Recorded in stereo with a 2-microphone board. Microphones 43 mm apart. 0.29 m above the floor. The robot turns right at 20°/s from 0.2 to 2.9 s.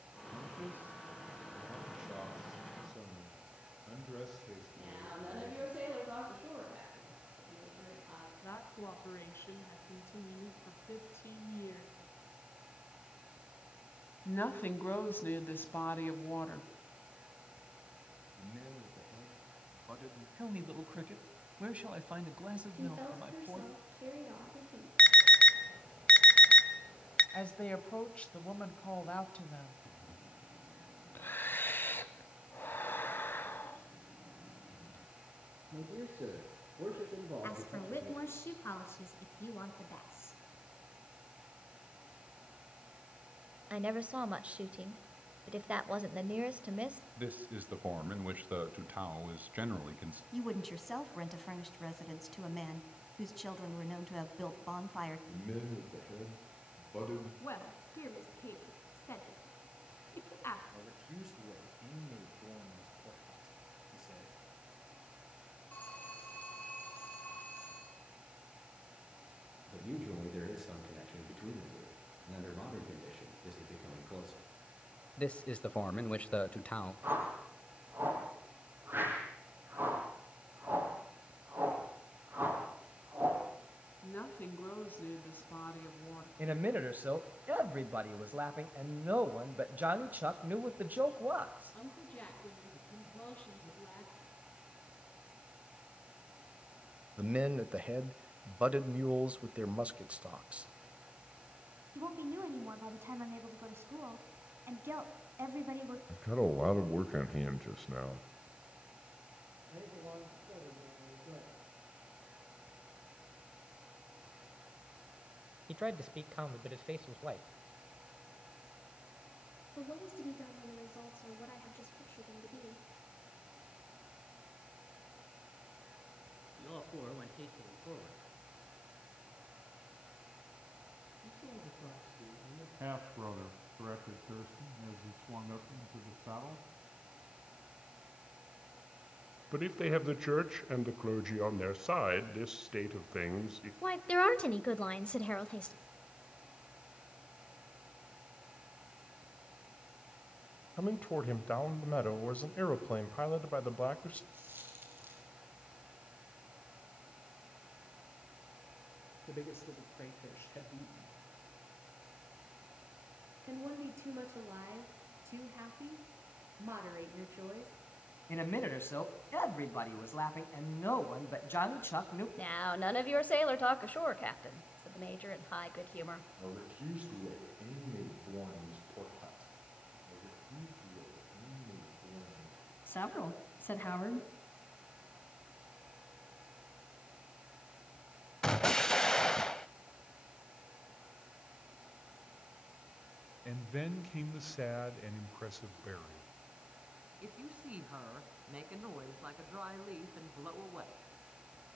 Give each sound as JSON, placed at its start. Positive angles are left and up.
{"t": 0.3, "sound": "a man speaking", "azimuth_deg": -45, "distance_m": 6.0}
{"t": 4.8, "sound": "a woman speaking", "side_deg": -25, "distance_m": 9.0}
{"t": 8.4, "sound": "a woman speaking", "side_deg": 65, "distance_m": 4.0}
{"t": 14.2, "sound": "a woman speaking", "side_deg": 50, "distance_m": 2.5}
{"t": 18.4, "sound": "a man speaking", "side_deg": -15, "distance_m": 2.5}
{"t": 20.4, "sound": "a man speaking", "side_deg": -30, "distance_m": 1.9}
{"t": 22.7, "sound": "a woman speaking", "side_deg": -45, "distance_m": 7.5}
{"t": 25.0, "sound": "an alarm", "side_deg": 25, "distance_m": 1.2}
{"t": 27.3, "sound": "a woman speaking", "side_deg": 30, "distance_m": 1.6}
{"t": 29.9, "sound": "breathing", "side_deg": 50, "distance_m": 1.3}
{"t": 35.7, "sound": "a man speaking", "side_deg": -70, "distance_m": 5.5}
{"t": 37.4, "sound": "a woman speaking", "side_deg": 65, "distance_m": 4.5}
{"t": 43.7, "sound": "a woman speaking", "side_deg": -30, "distance_m": 1.2}
{"t": 47.2, "sound": "a man speaking", "side_deg": -35, "distance_m": 1.2}
{"t": 50.3, "sound": "a woman speaking", "side_deg": 0, "distance_m": 2.0}
{"t": 55.3, "sound": "a man speaking", "side_deg": 15, "distance_m": 8.0}
{"t": 57.4, "sound": "a woman speaking", "side_deg": 70, "distance_m": 3.5}
{"t": 60.7, "sound": "a man speaking", "side_deg": -5, "distance_m": 5.0}
{"t": 65.7, "sound": "a phone ringing", "side_deg": 40, "distance_m": 7.0}
{"t": 69.7, "sound": "a man speaking", "side_deg": 0, "distance_m": 7.5}
{"t": 75.2, "sound": "a man speaking", "side_deg": 25, "distance_m": 1.0}
{"t": 77.0, "sound": "a whoosh", "side_deg": -60, "distance_m": 6.0}
{"t": 84.0, "sound": "a woman speaking", "side_deg": 45, "distance_m": 3.5}
{"t": 86.4, "sound": "a man speaking", "side_deg": -40, "distance_m": 1.2}
{"t": 91.7, "sound": "a woman speaking", "side_deg": 40, "distance_m": 5.0}
{"t": 97.2, "sound": "a man speaking", "side_deg": -30, "distance_m": 1.0}
{"t": 102.0, "sound": "a woman speaking", "side_deg": -65, "distance_m": 3.0}
{"t": 106.1, "sound": "a man speaking", "side_deg": 5, "distance_m": 1.0}
{"t": 109.7, "sound": "a man speaking", "side_deg": -80, "distance_m": 9.0}
{"t": 115.7, "sound": "a man speaking", "side_deg": -20, "distance_m": 1.0}
{"t": 119.8, "sound": "a woman speaking", "side_deg": 50, "distance_m": 4.5}
{"t": 126.6, "sound": "a man speaking", "side_deg": 15, "distance_m": 3.0}
{"t": 131.2, "sound": "a man speaking", "side_deg": 45, "distance_m": 4.5}
{"t": 132.8, "sound": "a man speaking", "side_deg": -60, "distance_m": 1.9}
{"t": 139.5, "sound": "a man speaking", "side_deg": -10, "distance_m": 1.1}
{"t": 143.8, "sound": "a woman speaking", "side_deg": 25, "distance_m": 1.0}
{"t": 150.8, "sound": "a man speaking", "side_deg": 35, "distance_m": 1.4}
{"t": 154.3, "sound": "a dropped coin", "side_deg": -50, "distance_m": 4.0}
{"t": 159.3, "sound": "a woman speaking", "side_deg": 65, "distance_m": 5.0}
{"t": 163.4, "sound": "a woman speaking", "side_deg": -75, "distance_m": 4.5}
{"t": 168.3, "sound": "a man speaking", "side_deg": 60, "distance_m": 2.0}
{"t": 172.4, "sound": "a woman speaking", "side_deg": 35, "distance_m": 1.3}
{"t": 176.4, "sound": "a man speaking", "side_deg": -25, "distance_m": 9.5}
{"t": 180.1, "sound": "a man speaking", "side_deg": -50, "distance_m": 7.0}
{"t": 182.9, "sound": "a woman speaking", "side_deg": 45, "distance_m": 3.0}
{"t": 188.4, "sound": "an explosion", "side_deg": 15, "distance_m": 0.6}
{"t": 193.4, "sound": "a man speaking", "side_deg": 0, "distance_m": 1.2}
{"t": 197.2, "sound": "a woman speaking", "side_deg": -30, "distance_m": 2.5}